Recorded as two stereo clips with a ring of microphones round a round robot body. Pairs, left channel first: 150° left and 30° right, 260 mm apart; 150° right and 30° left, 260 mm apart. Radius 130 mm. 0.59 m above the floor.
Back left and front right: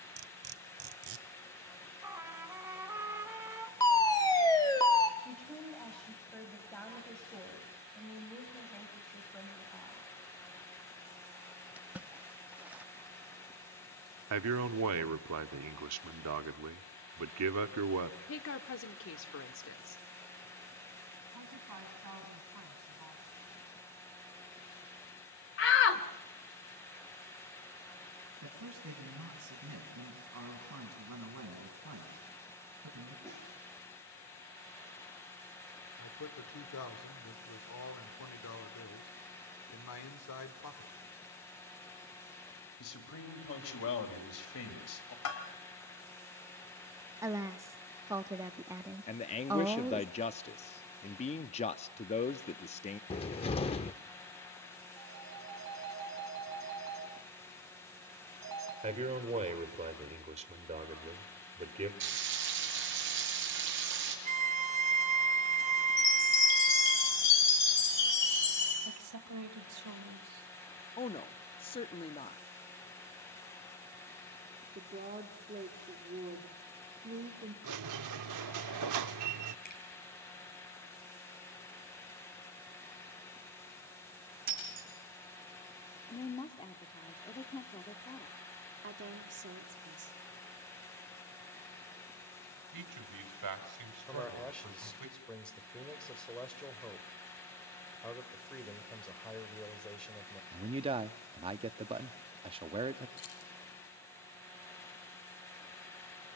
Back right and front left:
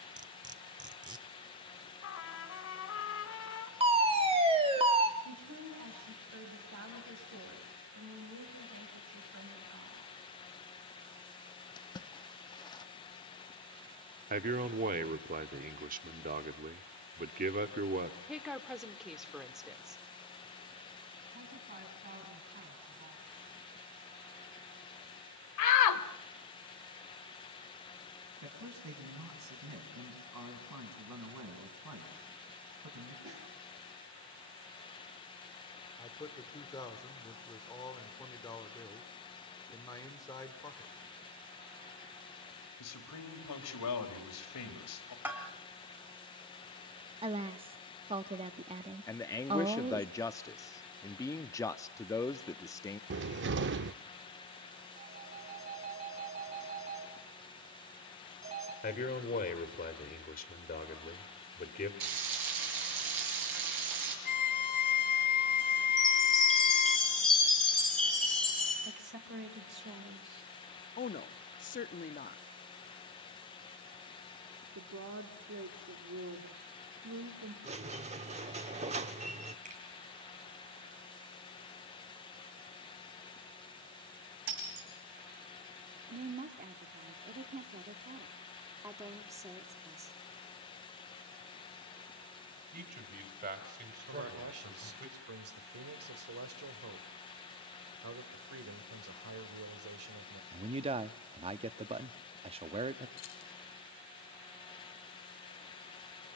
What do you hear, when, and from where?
0.2 s cutlery clinking: 45° right, 0.8 m
2.0 s a trumpet: 110° right, 1.7 m
3.8 s a fire alarm: 85° left, 1.9 m
5.2 s a woman speaking: 65° left, 4 m
11.8 s a splash: 105° right, 0.5 m
14.3 s a man speaking: 25° right, 1.2 m
18.3 s a woman speaking: 120° left, 1.4 m
21.3 s a woman speaking: 25° right, 4.5 m
25.6 s a shout: 165° right, 2.0 m
28.4 s a man speaking: 5° left, 4.5 m
33.2 s a snare drum: 70° left, 9.5 m
36.0 s a man speaking: 135° left, 2.5 m
42.8 s a man speaking: 175° right, 3.5 m
45.2 s a bell: 115° left, 2 m
47.2 s a woman speaking: 25° left, 0.7 m
49.1 s a man speaking: 150° left, 0.6 m
53.1 s a cupboard door: 80° left, 0.5 m
55.0 s a phone ringing: 25° right, 4 m
58.8 s a man speaking: 95° right, 1.8 m
62.0 s frying: 20° left, 5 m
64.2 s a violin: 95° right, 1.6 m
66.0 s a chime: 120° left, 6.5 m
68.8 s a woman speaking: 15° right, 2.5 m
71.0 s a woman speaking: 165° right, 0.6 m
74.8 s a woman speaking: 25° left, 1.8 m
77.6 s a squeak: 35° right, 0.9 m
79.7 s a finger snap: 95° left, 5 m
84.5 s breaking glass: 30° left, 6.5 m
86.1 s a woman speaking: 80° left, 1.2 m
88.8 s a woman speaking: 45° right, 1.4 m
92.7 s a man speaking: 30° right, 3 m
94.1 s a man speaking: 65° left, 2.5 m
100.5 s a man speaking: straight ahead, 0.7 m
103.2 s keys jangling: 165° left, 1.5 m